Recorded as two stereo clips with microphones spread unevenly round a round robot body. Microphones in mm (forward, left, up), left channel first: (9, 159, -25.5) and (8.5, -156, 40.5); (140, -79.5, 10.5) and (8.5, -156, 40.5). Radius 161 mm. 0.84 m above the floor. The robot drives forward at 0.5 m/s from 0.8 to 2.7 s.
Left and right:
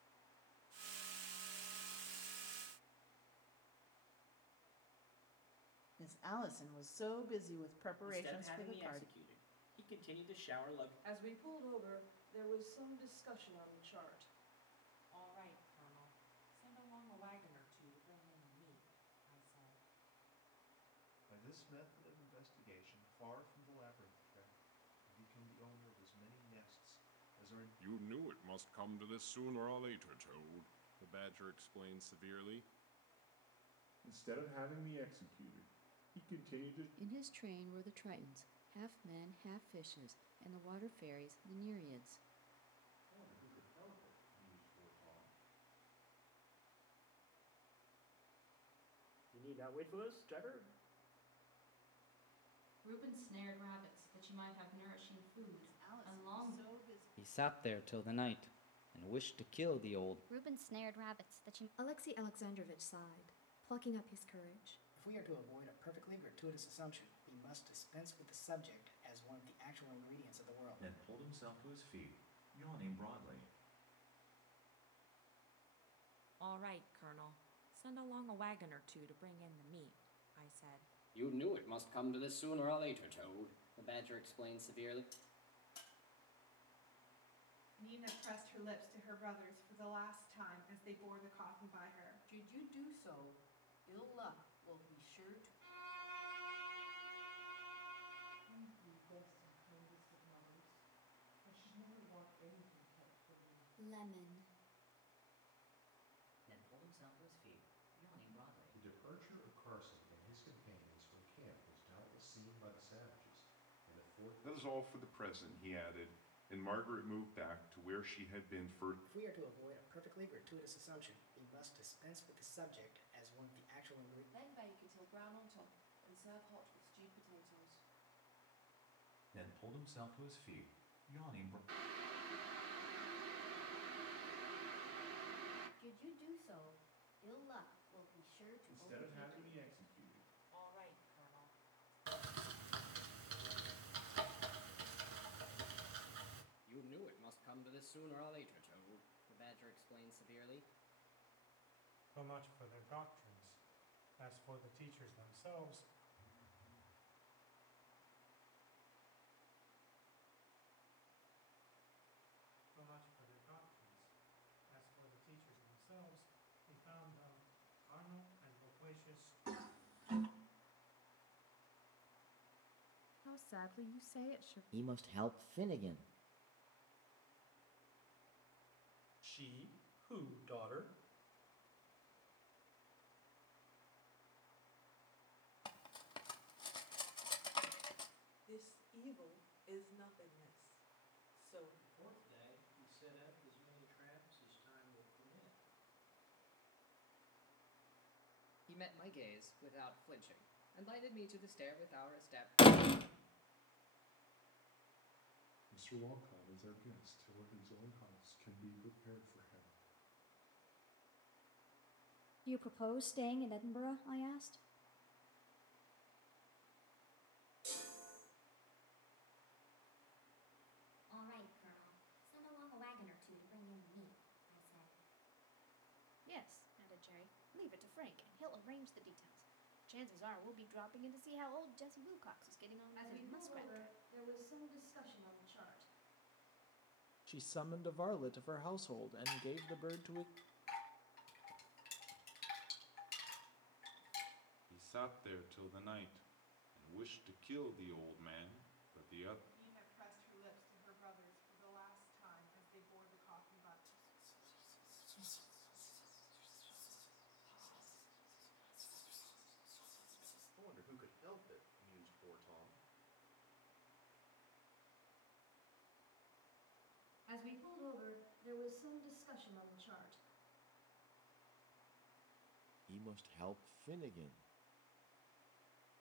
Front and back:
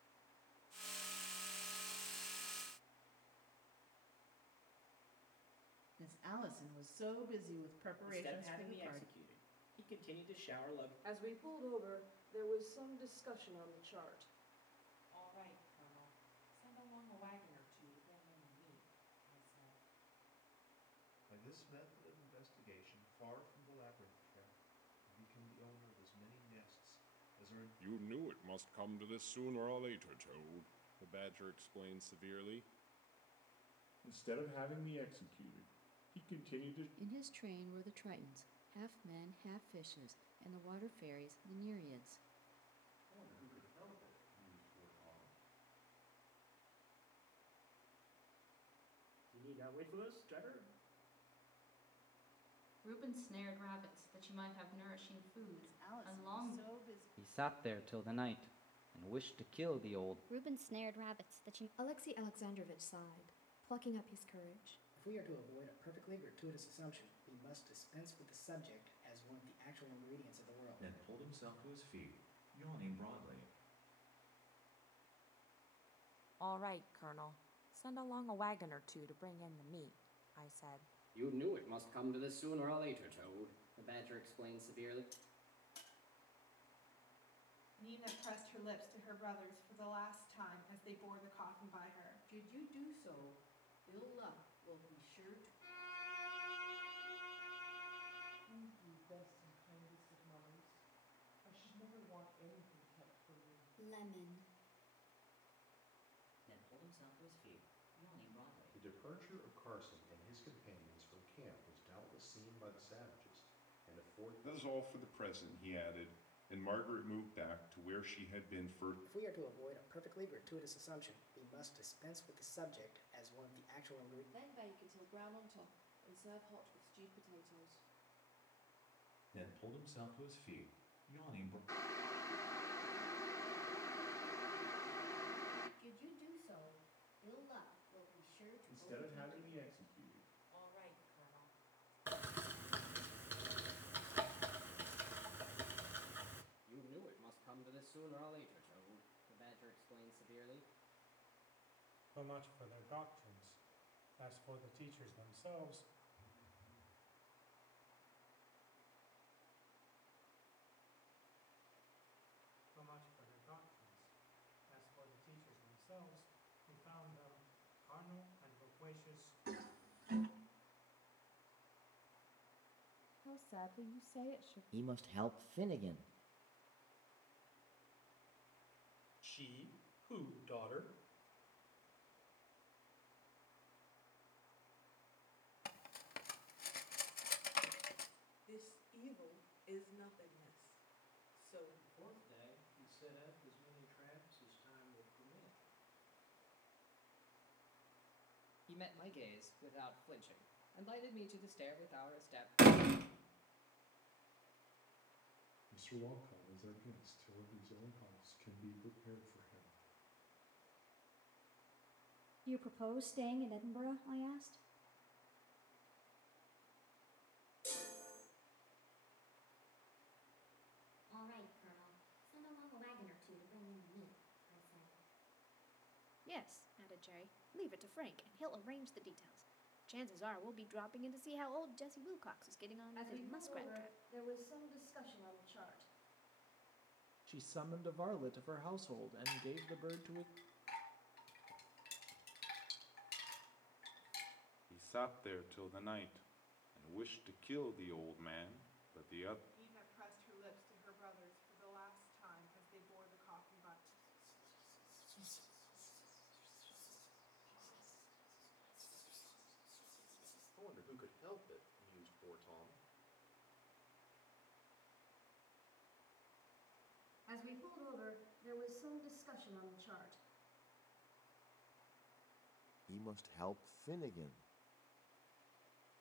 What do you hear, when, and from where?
6.0 s a woman speaking: 165° left, 1.2 m
8.1 s a man speaking: 45° left, 2 m
11.0 s a woman speaking: 85° right, 3 m
15.1 s a woman speaking: 5° left, 6 m
21.3 s a man speaking: 15° left, 3.5 m
27.8 s a man speaking: 130° right, 0.6 m
34.0 s a man speaking: 5° right, 1.5 m
37.0 s a woman speaking: 160° right, 0.6 m
43.1 s a man speaking: 75° right, 9.5 m
49.3 s a man speaking: straight behind, 1.9 m
52.8 s a woman speaking: 65° right, 8.5 m
55.6 s a woman speaking: 40° right, 2.5 m
57.2 s a man speaking: 115° left, 0.6 m
60.3 s a woman speaking: 105° right, 0.6 m
61.8 s a woman speaking: 40° left, 0.8 m
65.0 s a man speaking: 65° left, 2 m
70.8 s a man speaking: 145° right, 3 m
76.4 s a woman speaking: 30° right, 0.7 m
81.2 s a man speaking: 160° left, 1.5 m
85.1 s a crack: 25° left, 6 m
87.8 s a woman speaking: 20° right, 6 m
92.3 s a woman speaking: 55° left, 4 m
95.6 s a violin: 40° right, 7.5 m
98.5 s a woman speaking: 55° right, 7.5 m
103.8 s a woman speaking: 10° right, 3 m
106.5 s a man speaking: 20° right, 9.5 m
108.7 s a man speaking: 60° right, 4.5 m
114.4 s a man speaking: 10° left, 2.5 m
119.0 s a man speaking: 35° right, 2.5 m
124.3 s a woman speaking: 110° right, 2.5 m
129.3 s a man speaking: 5° right, 7 m
131.7 s boiling: 40° right, 1.6 m
135.8 s a woman speaking: 5° left, 5 m
138.7 s a man speaking: 35° right, 5.5 m
140.5 s a woman speaking: 25° left, 3.5 m
142.1 s a bird: 80° right, 2 m
146.7 s a man speaking: 135° left, 1.1 m
152.2 s a man speaking: 100° right, 4.5 m
156.2 s a phone buzzing: 5° left, 8 m
162.8 s a man speaking: 40° right, 9 m
169.5 s a toilet flushing: 155° right, 4 m
173.2 s a woman speaking: 65° left, 0.6 m
174.7 s a man speaking: 160° right, 0.5 m
179.2 s a woman speaking: 10° right, 3.5 m
185.7 s cutlery clinking: 15° left, 0.9 m
188.5 s a woman speaking: 10° left, 3.5 m
191.8 s a man speaking: 35° right, 8.5 m
198.7 s a man speaking: 40° left, 1.5 m
202.6 s a door slam: 160° left, 0.7 m
205.7 s a man speaking: 35° left, 3.5 m
212.5 s a woman speaking: 150° left, 0.8 m
217.6 s a chime: 45° right, 10 m
221.1 s a woman speaking: 60° left, 6 m
226.3 s a woman speaking: 60° right, 1.3 m
232.9 s a woman speaking: 50° right, 9 m
237.3 s a man speaking: 145° left, 0.7 m
239.2 s a chime: 25° left, 4.5 m
244.7 s a man speaking: 45° right, 1.7 m
249.5 s a woman speaking: 70° right, 8 m
253.8 s whispering: 75° left, 3.5 m
260.6 s a man speaking: 25° right, 2.5 m
267.3 s a woman speaking: 80° right, 9.5 m
272.9 s a man speaking: 20° right, 0.5 m